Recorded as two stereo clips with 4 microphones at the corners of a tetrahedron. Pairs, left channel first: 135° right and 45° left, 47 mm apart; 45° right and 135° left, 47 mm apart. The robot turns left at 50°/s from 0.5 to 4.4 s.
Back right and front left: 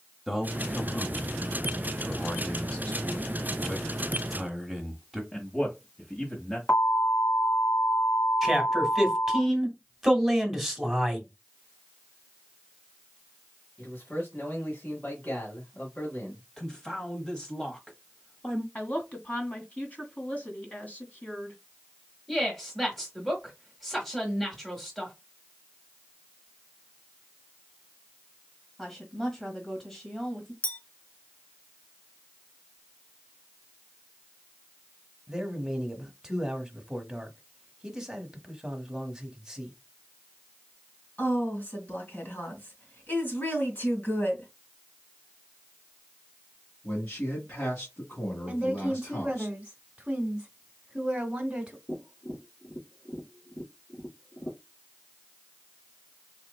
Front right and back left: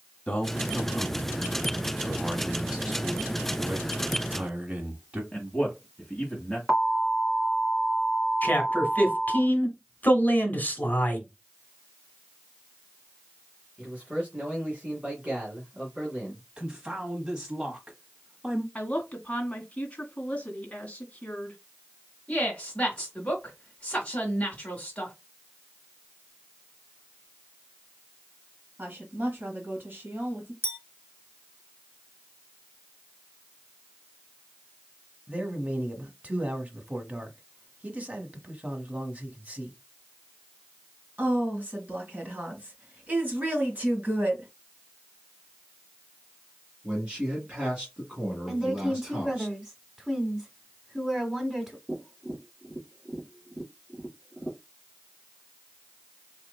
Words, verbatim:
Don't jump up. Or Mark is quick, tired, and And what if even now? Chapter fifteen, The Landslide. It was first knowingly seen by Gall of Berlin. Confound this lock. I'm... I looked upon my future felicity as secured. Yes, that's the book. Such unnatural stuff. I should much rather go to Chillon with you. There remaining about two hours before dark, he decided to push on as long as he could see. Oh, said Blockhead Hans, it is really too good. When she had passed the corner and of the last house... And there came two brothers, twins, who were a wonder to...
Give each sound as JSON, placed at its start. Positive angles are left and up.
{"t": 0.3, "sound": "a man speaking", "azimuth_deg": -25, "distance_m": 1.1}
{"t": 5.3, "sound": "a man speaking", "azimuth_deg": -100, "distance_m": 1.6}
{"t": 6.7, "sound": "an alarm", "azimuth_deg": -150, "distance_m": 2.5}
{"t": 8.4, "sound": "a man speaking", "azimuth_deg": -45, "distance_m": 1.5}
{"t": 13.8, "sound": "a man speaking", "azimuth_deg": -160, "distance_m": 1.9}
{"t": 16.6, "sound": "a man speaking", "azimuth_deg": -175, "distance_m": 1.0}
{"t": 18.8, "sound": "a woman speaking", "azimuth_deg": -95, "distance_m": 1.9}
{"t": 22.3, "sound": "a woman speaking", "azimuth_deg": -50, "distance_m": 1.6}
{"t": 28.8, "sound": "a woman speaking", "azimuth_deg": 160, "distance_m": 1.7}
{"t": 30.6, "sound": "a clink", "azimuth_deg": 170, "distance_m": 2.0}
{"t": 35.3, "sound": "a man speaking", "azimuth_deg": 115, "distance_m": 1.1}
{"t": 41.2, "sound": "a woman speaking", "azimuth_deg": -170, "distance_m": 3.0}
{"t": 46.8, "sound": "a man speaking", "azimuth_deg": -155, "distance_m": 2.0}
{"t": 48.5, "sound": "a woman speaking", "azimuth_deg": 75, "distance_m": 1.2}
{"t": 51.9, "sound": "tapping", "azimuth_deg": -150, "distance_m": 2.5}